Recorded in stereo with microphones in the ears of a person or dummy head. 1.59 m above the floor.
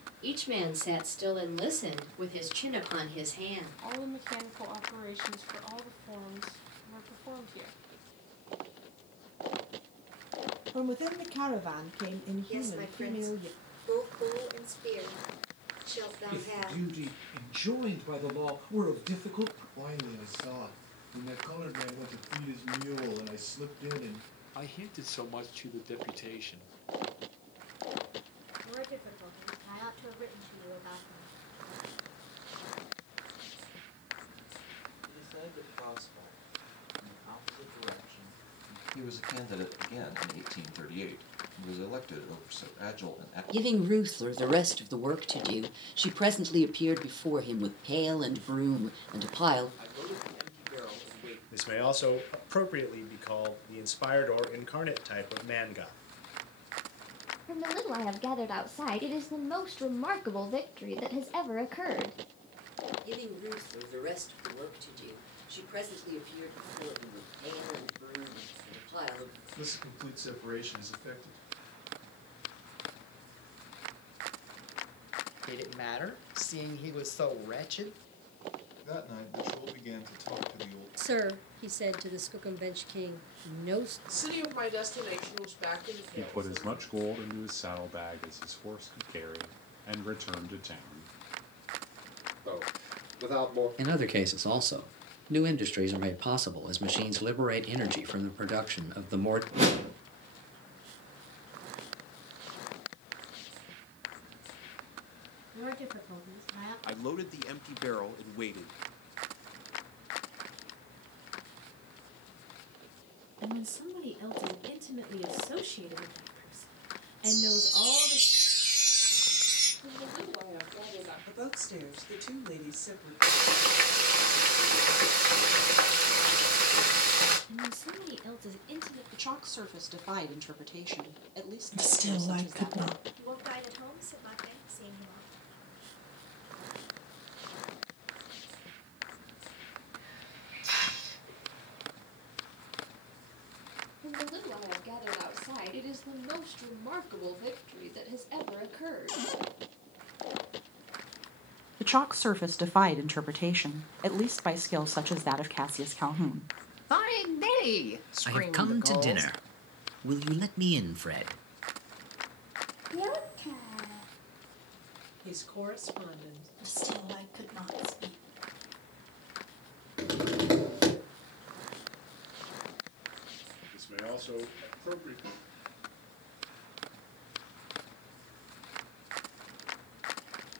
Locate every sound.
0.2 s a woman speaking: 60° right (ahead or behind), 4.5 m; by 3.7 s 45° right (ahead or behind), 2.5 m
3.8 s a woman speaking: 20° right (ahead or behind), 1.5 m
10.7 s a woman speaking: 35° right (ahead or behind), 1.3 m
12.5 s a woman speaking: 60° right (ahead or behind), 5 m
16.3 s a man speaking: 45° right (ahead or behind), 1.5 m
19.8 s a man speaking: 55° right (ahead or behind), 2 m
24.6 s a man speaking: 55° left (ahead or behind), 1.0 m
28.6 s a woman speaking: 75° right (ahead or behind), 4.5 m
35.1 s a man speaking: 70° right (ahead or behind), 4.5 m
38.9 s a man speaking: 60° left (ahead or behind), 1.4 m
43.5 s a woman speaking: 25° right (ahead or behind), 0.9 m
49.8 s a man speaking: 50° right (ahead or behind), 3 m
51.5 s a man speaking: 75° left (ahead or behind), 1.0 m
57.5 s a woman speaking: centre (ahead or behind), 0.7 m
63.0 s a woman speaking: 65° right (ahead or behind), 5 m
69.6 s a man speaking: 70° right (ahead or behind), 2.5 m
75.5 s a woman speaking: 75° left (ahead or behind), 1.1 m
78.8 s a man speaking: 55° left (ahead or behind), 1.6 m
81.0 s a woman speaking: 65° right (ahead or behind), 0.7 m
84.1 s a woman speaking: 65° right (ahead or behind), 5 m
86.2 s a man speaking: 20° right (ahead or behind), 0.8 m
92.5 s a man speaking: 60° right (ahead or behind), 3.5 m
93.8 s a man speaking: 55° right (ahead or behind), 1.0 m
99.5 s a whoosh: 40° right (ahead or behind), 1.5 m
105.5 s a woman speaking: 65° right (ahead or behind), 2.5 m
106.8 s a man speaking: 75° left (ahead or behind), 0.6 m
113.4 s a woman speaking: 70° right (ahead or behind), 1.8 m
117.2 s a chime: 45° right (ahead or behind), 3.5 m
119.8 s a woman speaking: 55° right (ahead or behind), 4 m
121.3 s a woman speaking: 85° right, 3 m
123.2 s frying: 55° right (ahead or behind), 0.6 m
127.5 s a woman speaking: 50° right (ahead or behind), 1.6 m
129.1 s a woman speaking: 25° right (ahead or behind), 1.8 m
131.7 s a woman speaking: 55° right (ahead or behind), 1.4 m
133.2 s a woman speaking: 80° right, 2.5 m
139.9 s a hiss: 65° right (ahead or behind), 1.3 m
144.0 s a woman speaking: 55° right (ahead or behind), 3 m
149.1 s a cupboard door: 45° left (ahead or behind), 0.6 m
151.8 s a woman speaking: 10° right (ahead or behind), 0.5 m
156.9 s a woman speaking: 60° left (ahead or behind), 0.5 m
158.2 s a man speaking: 85° right, 0.5 m
162.9 s a child speaking: 15° right (ahead or behind), 0.7 m
165.2 s a woman speaking: 75° right (ahead or behind), 4.5 m
166.6 s a woman speaking: 20° right (ahead or behind), 1.8 m
170.0 s tapping: 25° right (ahead or behind), 1.8 m
173.7 s a man speaking: 50° right (ahead or behind), 3 m
175.2 s a snare drum: 55° right (ahead or behind), 4.5 m